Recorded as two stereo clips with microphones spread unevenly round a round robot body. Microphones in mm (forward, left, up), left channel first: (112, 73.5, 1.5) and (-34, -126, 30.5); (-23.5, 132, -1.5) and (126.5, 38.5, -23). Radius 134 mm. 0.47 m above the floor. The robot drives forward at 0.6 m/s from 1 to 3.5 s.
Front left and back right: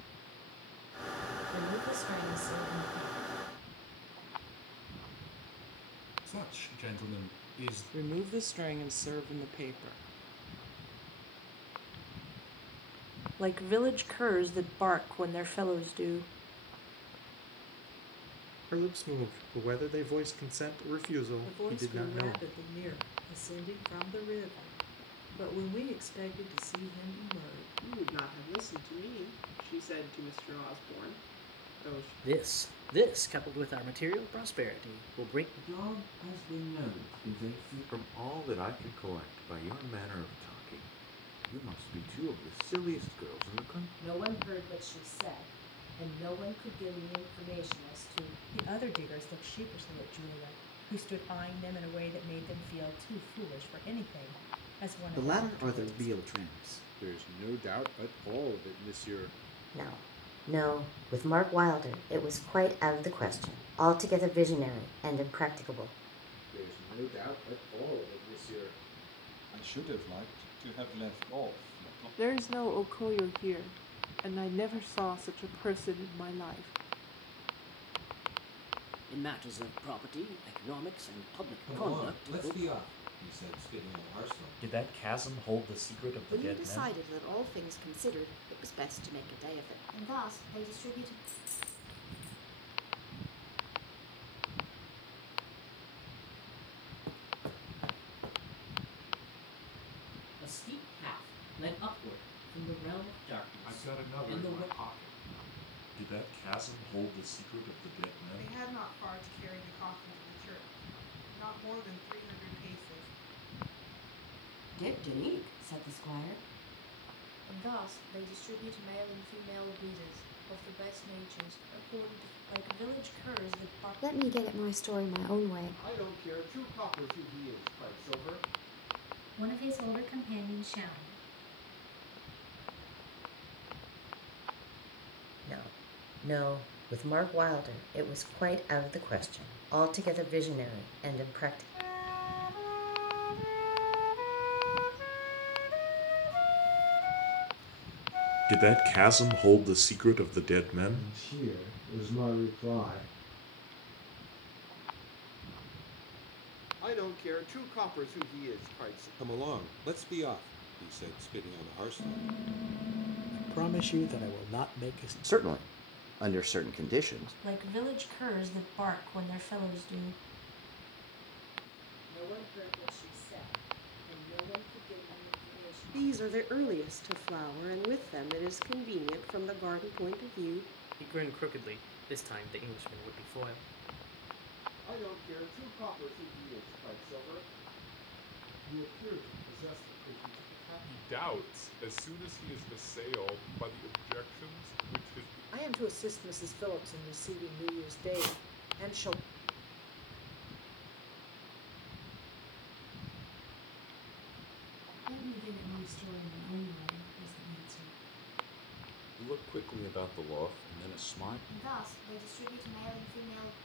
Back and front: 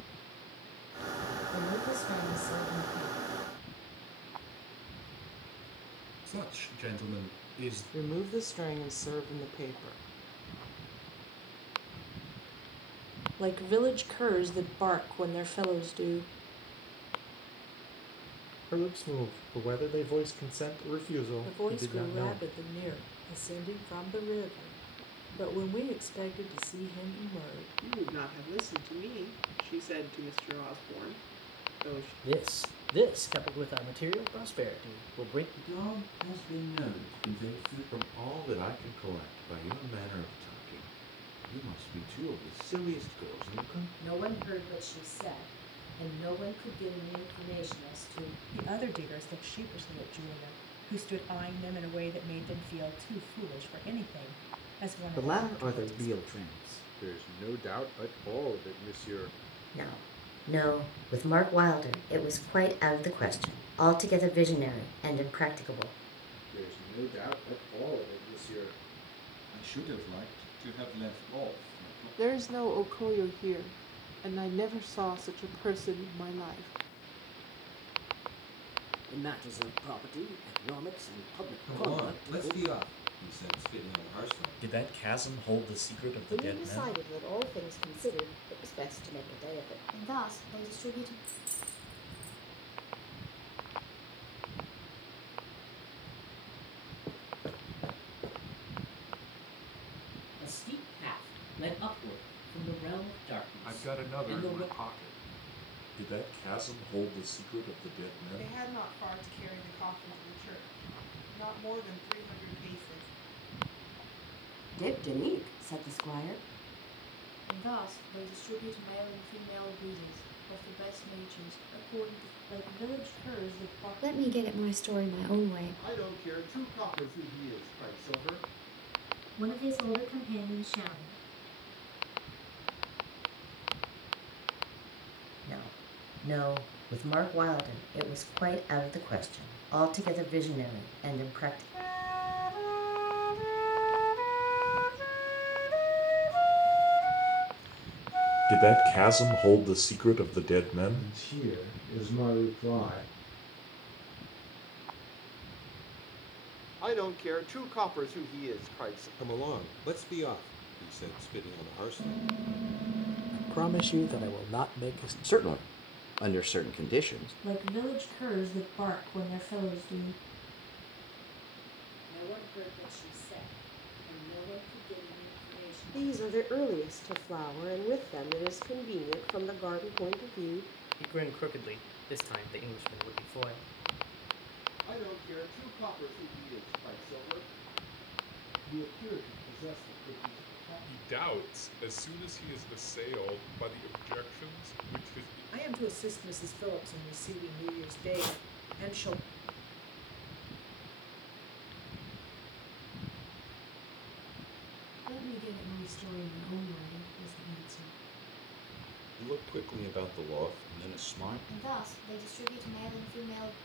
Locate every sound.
1.5 s a woman speaking: 170° right, 1.2 m; by 3.3 s 175° right, 2 m
6.3 s a man speaking: 5° right, 4 m
7.9 s a woman speaking: 145° right, 0.8 m
13.4 s a woman speaking: 40° right, 1.2 m
18.7 s a man speaking: 150° right, 1.2 m
21.4 s a woman speaking: 90° left, 1.8 m
27.8 s a woman speaking: 10° left, 4.5 m
32.2 s a man speaking: 80° right, 1.1 m
35.5 s a man speaking: 150° left, 4.5 m
37.9 s a man speaking: 40° right, 1.7 m
44.0 s a woman speaking: 140° left, 5 m
48.5 s a woman speaking: straight ahead, 3.5 m
55.2 s a man speaking: 125° right, 1.3 m
57.0 s a man speaking: 120° right, 0.7 m
59.7 s a woman speaking: 150° left, 1.7 m
66.5 s a man speaking: 135° left, 9.5 m
69.5 s a man speaking: 55° right, 2.5 m
72.2 s a woman speaking: 5° right, 0.8 m
79.1 s a man speaking: 20° right, 1.2 m
81.7 s a man speaking: 165° left, 5 m
84.6 s a man speaking: 135° left, 1.8 m
86.3 s a woman speaking: 140° right, 1.1 m
89.9 s a woman speaking: 80° left, 5 m
91.2 s keys jangling: 85° left, 6 m
97.1 s footsteps: 125° right, 1.8 m; by 98.4 s 150° right, 2.5 m
100.4 s a man speaking: 115° left, 9 m
103.6 s a man speaking: 60° left, 4 m
106.0 s a man speaking: 85° left, 5 m
108.4 s a woman speaking: 105° left, 4.5 m
114.8 s a woman speaking: 70° left, 4 m
117.5 s a woman speaking: straight behind, 2 m
122.5 s a woman speaking: 140° right, 2.5 m
124.0 s a woman speaking: 15° right, 1.7 m
125.8 s a man speaking: 130° left, 7 m
129.4 s a woman speaking: 75° right, 3.5 m
135.5 s a woman speaking: 75° right, 1.8 m
141.7 s a flute: 70° left, 1.0 m
148.5 s a man speaking: 145° right, 1.0 m
150.9 s a man speaking: 140° left, 6 m
156.8 s a man speaking: 55° left, 1.3 m
159.2 s a man speaking: straight behind, 0.8 m
162.0 s typing on a keyboard: 5° left, 1.3 m
163.3 s a man speaking: 90° left, 0.9 m
165.2 s a man speaking: 165° left, 0.7 m
167.4 s a woman speaking: 140° right, 3 m
172.1 s a woman speaking: 110° left, 9 m
175.9 s a woman speaking: 140° right, 1.1 m
181.0 s a man speaking: 175° right, 1.1 m
184.8 s a man speaking: 135° left, 7.5 m
188.7 s a man speaking: 160° right, 1.8 m
190.9 s a man speaking: 130° left, 1.2 m
195.5 s a woman speaking: 50° right, 2 m
198.1 s chopping: 170° right, 3.5 m
205.1 s a woman speaking: 175° left, 5 m
209.2 s a man speaking: 5° right, 1.7 m
211.5 s a woman speaking: 95° left, 5.5 m